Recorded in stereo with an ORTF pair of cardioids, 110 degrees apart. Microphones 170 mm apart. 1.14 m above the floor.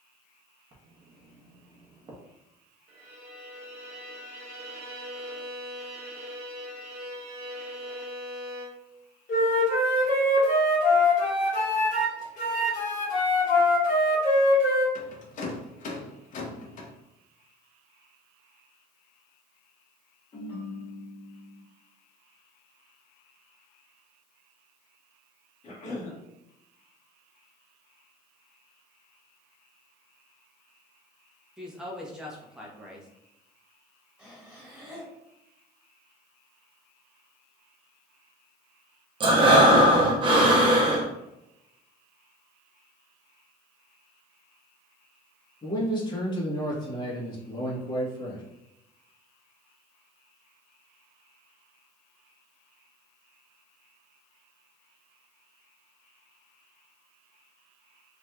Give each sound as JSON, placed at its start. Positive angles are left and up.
{"t": 0.7, "sound": "writing", "azimuth_deg": -25, "distance_m": 1.0}
{"t": 2.9, "sound": "a violin", "azimuth_deg": -70, "distance_m": 1.1}
{"t": 9.3, "sound": "a flute", "azimuth_deg": 50, "distance_m": 1.6}
{"t": 14.9, "sound": "a rattle", "azimuth_deg": 55, "distance_m": 0.7}
{"t": 20.3, "sound": "a ringtone", "azimuth_deg": 35, "distance_m": 1.8}
{"t": 25.6, "sound": "a cough", "azimuth_deg": 45, "distance_m": 1.4}
{"t": 31.6, "sound": "a woman speaking", "azimuth_deg": -5, "distance_m": 1.0}
{"t": 34.2, "sound": "breathing", "azimuth_deg": -5, "distance_m": 1.9}
{"t": 39.2, "sound": "breathing", "azimuth_deg": -30, "distance_m": 0.8}
{"t": 45.6, "sound": "a man speaking", "azimuth_deg": 25, "distance_m": 1.5}